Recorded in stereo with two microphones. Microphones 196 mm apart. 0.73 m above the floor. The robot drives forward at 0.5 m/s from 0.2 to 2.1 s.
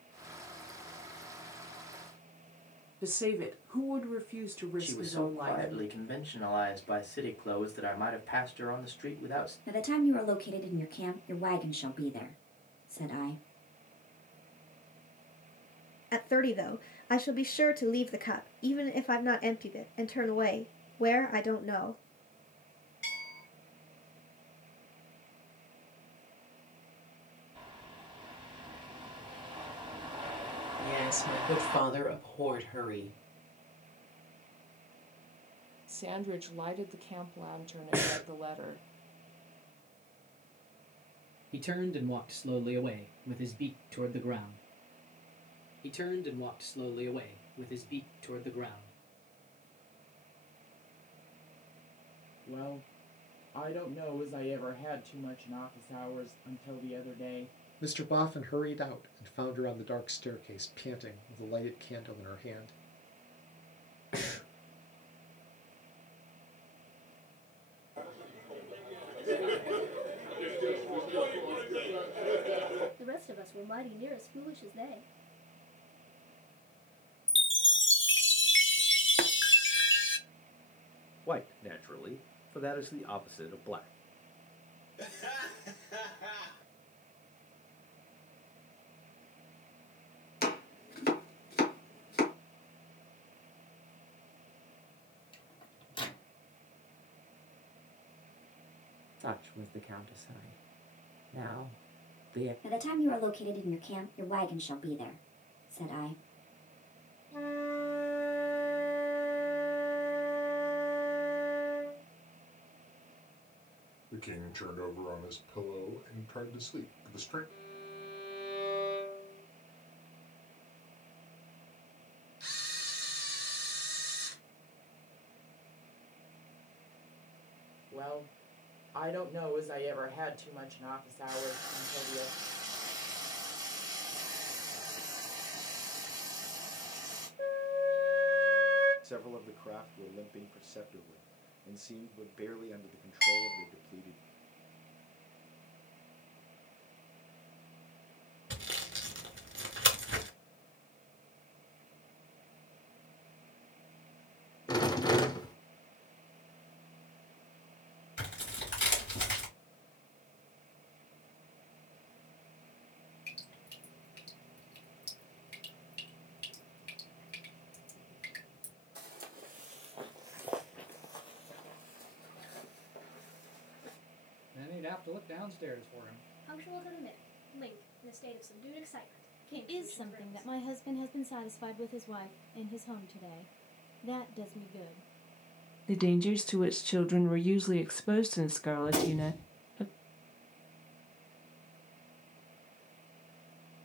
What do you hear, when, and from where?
3.0 s a woman speaking: 10° right (ahead or behind), 1.6 m
4.8 s a man speaking: 60° left (ahead or behind), 2 m
9.7 s a woman speaking: 50° left (ahead or behind), 1.3 m
16.1 s a woman speaking: 45° left (ahead or behind), 0.7 m
23.0 s a bell: 70° left (ahead or behind), 1.9 m
27.6 s a bird: 25° right (ahead or behind), 1.4 m
30.8 s a woman speaking: 45° left (ahead or behind), 2.5 m
35.9 s a woman speaking: 30° right (ahead or behind), 0.6 m
37.9 s breathing: 10° right (ahead or behind), 0.7 m
41.5 s a man speaking: 50° right (ahead or behind), 0.8 m
45.8 s a man speaking: 55° left (ahead or behind), 1.4 m
52.5 s a woman speaking: 35° left (ahead or behind), 0.8 m
57.8 s a man speaking: 60° left (ahead or behind), 1.0 m
64.1 s breathing: 70° left (ahead or behind), 1.3 m
68.0 s laughter: 35° right (ahead or behind), 0.9 m
73.0 s a woman speaking: 55° right (ahead or behind), 1.0 m
77.3 s a chime: 75° left (ahead or behind), 0.6 m
79.2 s boiling: 45° right (ahead or behind), 0.5 m
81.3 s a man speaking: 10° left (ahead or behind), 0.8 m
85.0 s laughter: 50° left (ahead or behind), 1.9 m
90.4 s chopping: 50° left (ahead or behind), 1.4 m
95.3 s a microwave: 25° left (ahead or behind), 1.1 m
99.2 s a woman speaking: 65° right (ahead or behind), 0.9 m
102.6 s a woman speaking: 35° left (ahead or behind), 1.5 m
107.3 s a flute: 10° left (ahead or behind), 0.8 m
114.1 s a man speaking: 25° left (ahead or behind), 3 m
117.5 s a violin: 45° right (ahead or behind), 2.0 m
122.4 s a camera shutter: 55° right (ahead or behind), 1.7 m
127.9 s a woman speaking: 15° right (ahead or behind), 1.6 m
131.3 s frying: 20° right (ahead or behind), 1.6 m
137.4 s a flute: 45° left (ahead or behind), 2.5 m
139.0 s a man speaking: 5° right (ahead or behind), 1.2 m
143.2 s a bell: 50° left (ahead or behind), 1.3 m
148.5 s sawing: 75° right (ahead or behind), 0.7 m
154.7 s a rattle: 20° left (ahead or behind), 0.6 m
158.2 s tearing paper: 65° left (ahead or behind), 2.5 m
163.3 s dripping: 55° left (ahead or behind), 2.5 m
168.9 s footsteps: 55° right (ahead or behind), 1.2 m; by 174.0 s 70° left (ahead or behind), 2.0 m
174.5 s a man speaking: 50° right (ahead or behind), 0.9 m
176.4 s a woman speaking: 60° left (ahead or behind), 2 m
179.5 s a woman speaking: 30° left (ahead or behind), 0.7 m
185.9 s a woman speaking: 5° left (ahead or behind), 0.7 m
188.8 s a gunshot: 35° left (ahead or behind), 3 m